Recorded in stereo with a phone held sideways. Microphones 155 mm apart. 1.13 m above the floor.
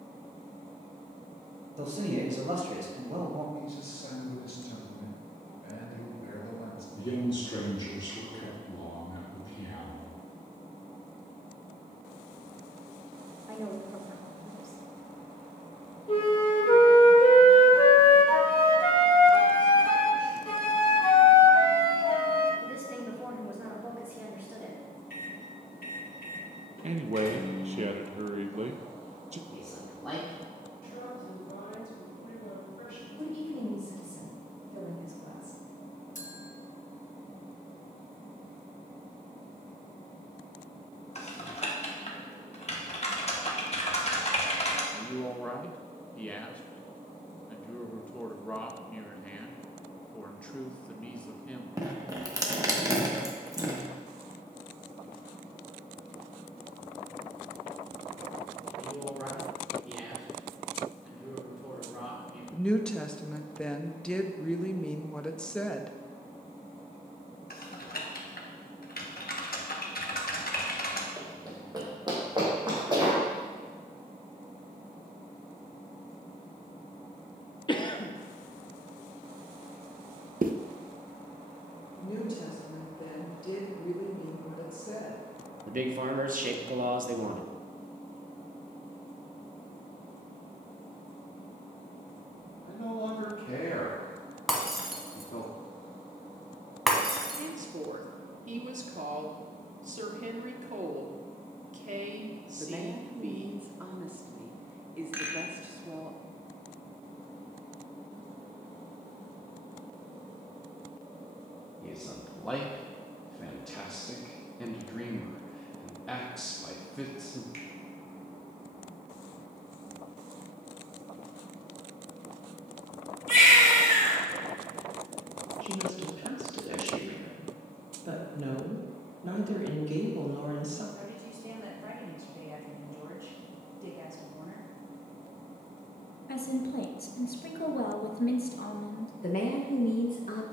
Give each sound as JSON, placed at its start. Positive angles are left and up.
{"t": 1.8, "sound": "a man speaking", "side_deg": -50, "distance_m": 1.6}
{"t": 3.5, "sound": "a man speaking", "side_deg": 80, "distance_m": 2.0}
{"t": 7.0, "sound": "a man speaking", "side_deg": 35, "distance_m": 1.8}
{"t": 13.5, "sound": "a woman speaking", "side_deg": -20, "distance_m": 0.9}
{"t": 16.1, "sound": "a flute", "side_deg": 35, "distance_m": 0.9}
{"t": 22.6, "sound": "a woman speaking", "side_deg": -15, "distance_m": 2.0}
{"t": 25.1, "sound": "a microwave", "side_deg": 75, "distance_m": 1.9}
{"t": 26.8, "sound": "a man speaking", "side_deg": -45, "distance_m": 0.6}
{"t": 29.5, "sound": "a man speaking", "side_deg": 5, "distance_m": 1.7}
{"t": 30.8, "sound": "a woman speaking", "side_deg": 80, "distance_m": 2.5}
{"t": 33.2, "sound": "a woman speaking", "side_deg": -50, "distance_m": 3.0}
{"t": 36.1, "sound": "a bell", "side_deg": 55, "distance_m": 0.8}
{"t": 41.1, "sound": "typing on a keyboard", "side_deg": 45, "distance_m": 1.0}
{"t": 44.9, "sound": "a man speaking", "side_deg": 10, "distance_m": 0.7}
{"t": 51.8, "sound": "dripping", "side_deg": -20, "distance_m": 0.9}
{"t": 58.7, "sound": "a man speaking", "side_deg": 0, "distance_m": 1.2}
{"t": 62.5, "sound": "a woman speaking", "side_deg": 5, "distance_m": 0.6}
{"t": 67.5, "sound": "typing on a keyboard", "side_deg": 75, "distance_m": 0.8}
{"t": 71.2, "sound": "running footsteps", "side_deg": -25, "distance_m": 1.9}
{"t": 77.7, "sound": "a cough", "side_deg": 30, "distance_m": 0.6}
{"t": 80.4, "sound": "a zipper", "side_deg": -65, "distance_m": 0.5}
{"t": 82.0, "sound": "a woman speaking", "side_deg": 30, "distance_m": 1.7}
{"t": 85.7, "sound": "a man speaking", "side_deg": -60, "distance_m": 0.8}
{"t": 92.6, "sound": "a man speaking", "side_deg": 65, "distance_m": 1.8}
{"t": 94.5, "sound": "breaking glass", "side_deg": 0, "distance_m": 1.1}
{"t": 97.4, "sound": "a woman speaking", "side_deg": -55, "distance_m": 0.9}
{"t": 102.6, "sound": "a woman speaking", "side_deg": -10, "distance_m": 0.6}
{"t": 105.1, "sound": "a rattle", "side_deg": -15, "distance_m": 0.7}
{"t": 111.8, "sound": "a man speaking", "side_deg": 5, "distance_m": 0.6}
{"t": 117.5, "sound": "a finger snap", "side_deg": -75, "distance_m": 1.4}
{"t": 123.3, "sound": "a baby crying", "side_deg": 65, "distance_m": 3.0}
{"t": 125.6, "sound": "a woman speaking", "side_deg": -50, "distance_m": 1.4}
{"t": 130.9, "sound": "a woman speaking", "side_deg": -20, "distance_m": 1.9}
{"t": 136.3, "sound": "a woman speaking", "side_deg": 85, "distance_m": 0.8}
{"t": 139.2, "sound": "a woman speaking", "side_deg": 60, "distance_m": 0.7}